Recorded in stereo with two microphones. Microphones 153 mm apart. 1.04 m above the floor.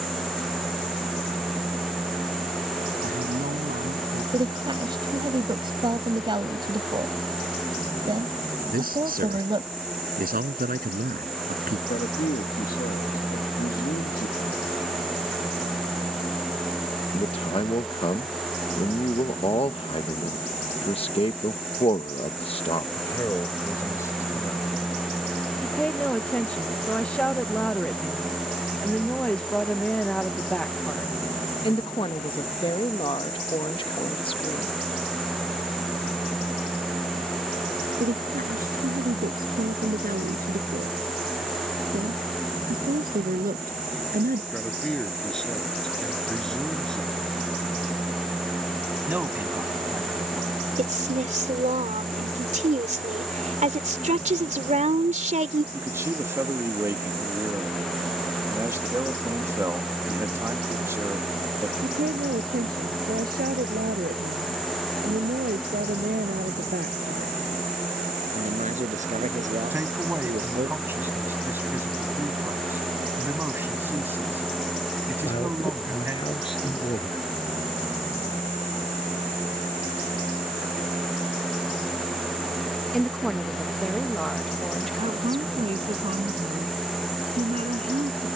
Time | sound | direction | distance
3.0 | a man speaking | 70° right (ahead or behind) | ?
4.3 | a woman speaking | 30° right (ahead or behind) | ?
8.7 | a man speaking | 70° right (ahead or behind) | ?
11.9 | a man speaking | 70° left (ahead or behind) | ?
17.1 | a man speaking | 40° left (ahead or behind) | ?
22.9 | a man speaking | 20° left (ahead or behind) | ?
25.6 | a woman speaking | 10° left (ahead or behind) | ?
31.6 | a woman speaking | 35° left (ahead or behind) | ?
38.0 | a woman speaking | 70° right (ahead or behind) | ?
44.5 | a man speaking | 5° left (ahead or behind) | ?
49.1 | a man speaking | 10° right (ahead or behind) | ?
50.8 | a woman speaking | 55° right (ahead or behind) | ?
55.7 | a man speaking | 15° right (ahead or behind) | ?
61.8 | a woman speaking | 80° right | ?
68.3 | a man speaking | 50° right (ahead or behind) | ?
69.7 | a man speaking | 15° right (ahead or behind) | ?
75.2 | a man speaking | 35° left (ahead or behind) | ?
82.9 | a woman speaking | 5° left (ahead or behind) | ?
85.0 | a woman speaking | 45° right (ahead or behind) | ?